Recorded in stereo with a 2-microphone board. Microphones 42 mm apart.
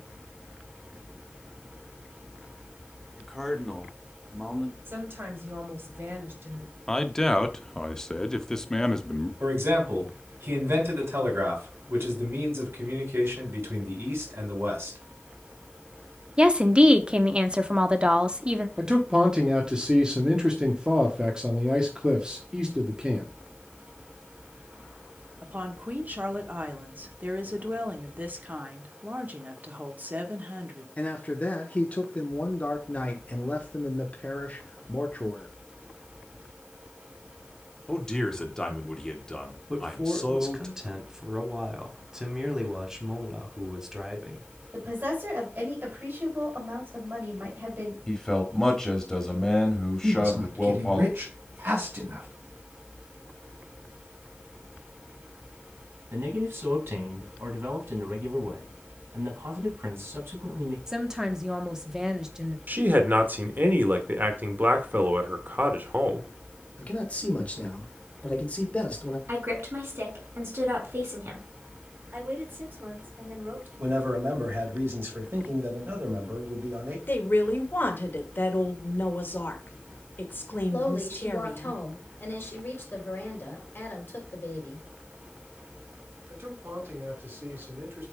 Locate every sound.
3.2 s a man speaking: 5° right (ahead or behind), 1.2 m
4.8 s a woman speaking: 60° right (ahead or behind), 2.5 m
6.9 s a man speaking: 10° left (ahead or behind), 0.7 m
9.4 s a man speaking: 75° right (ahead or behind), 3.5 m
16.4 s a woman speaking: 25° right (ahead or behind), 0.8 m
18.8 s a man speaking: 20° right (ahead or behind), 1.1 m
25.4 s a woman speaking: 45° right (ahead or behind), 1.3 m
31.0 s a man speaking: 35° left (ahead or behind), 1.0 m
37.9 s a man speaking: 15° left (ahead or behind), 1.3 m
39.7 s a man speaking: 15° right (ahead or behind), 1.6 m
44.7 s a woman speaking: 55° right (ahead or behind), 3.5 m
48.1 s a man speaking: 5° left (ahead or behind), 1.3 m
50.0 s a woman speaking: 70° right (ahead or behind), 3.5 m
56.1 s a man speaking: 75° right (ahead or behind), 3.5 m
60.9 s a woman speaking: 15° right (ahead or behind), 1.0 m
62.7 s a man speaking: 50° right (ahead or behind), 1.2 m
66.8 s a man speaking: 30° left (ahead or behind), 2 m
69.3 s a woman speaking: 80° right, 4.5 m
72.1 s a woman speaking: 50° right (ahead or behind), 1.8 m
73.8 s a man speaking: 65° right (ahead or behind), 3 m
77.1 s a woman speaking: 55° left (ahead or behind), 1.6 m
80.7 s a woman speaking: 60° left (ahead or behind), 3 m
86.3 s a man speaking: 70° right (ahead or behind), 4.5 m